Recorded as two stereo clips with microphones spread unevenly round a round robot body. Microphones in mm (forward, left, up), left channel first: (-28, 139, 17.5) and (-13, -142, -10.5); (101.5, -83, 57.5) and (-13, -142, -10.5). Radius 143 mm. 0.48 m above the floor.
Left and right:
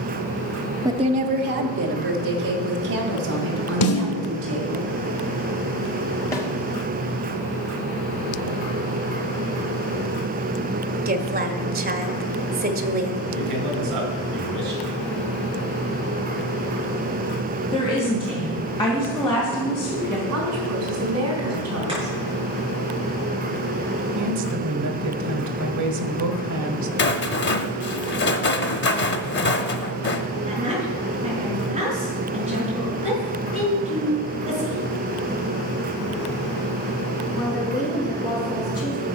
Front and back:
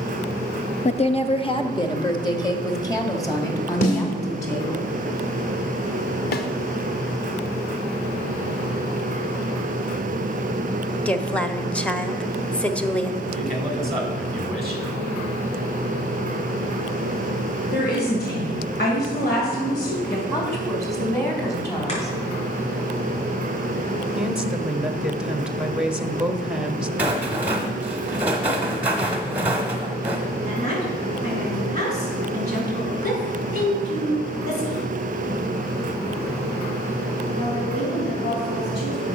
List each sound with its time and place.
0.8 s a woman speaking: 30° right, 0.7 m; by 4.8 s 45° right, 4 m
3.8 s a snare drum: 90° left, 2 m
6.3 s a snare drum: 10° left, 0.9 m
11.1 s a woman speaking: 95° right, 1.1 m
13.3 s a man speaking: 70° right, 4 m
17.7 s a woman speaking: 20° left, 2.5 m
20.3 s a woman speaking: 50° right, 4.5 m
21.9 s chopping: 10° right, 5.5 m
24.1 s a woman speaking: 85° right, 1.5 m
27.0 s a rattle: 145° left, 0.7 m
30.4 s a woman speaking: 15° right, 5.5 m
37.4 s a woman speaking: 15° left, 5 m